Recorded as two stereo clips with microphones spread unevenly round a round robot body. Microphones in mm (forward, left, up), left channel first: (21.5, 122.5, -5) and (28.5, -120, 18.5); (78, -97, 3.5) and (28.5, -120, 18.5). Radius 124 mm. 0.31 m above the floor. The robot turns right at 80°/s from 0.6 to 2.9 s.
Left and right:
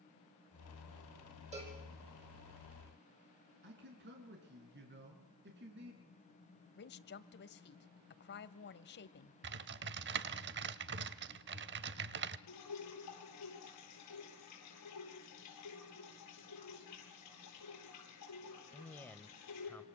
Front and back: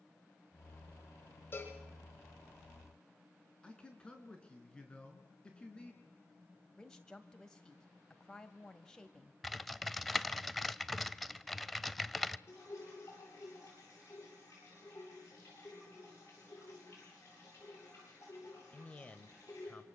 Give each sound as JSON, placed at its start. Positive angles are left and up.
{"t": 1.5, "sound": "a cowbell", "azimuth_deg": -25, "distance_m": 9.0}
{"t": 3.6, "sound": "a man speaking", "azimuth_deg": -45, "distance_m": 4.5}
{"t": 6.8, "sound": "a woman speaking", "azimuth_deg": 90, "distance_m": 1.2}
{"t": 9.4, "sound": "typing on a keyboard", "azimuth_deg": -55, "distance_m": 1.0}
{"t": 12.5, "sound": "dripping", "azimuth_deg": 80, "distance_m": 8.5}
{"t": 18.7, "sound": "a man speaking", "azimuth_deg": 20, "distance_m": 1.4}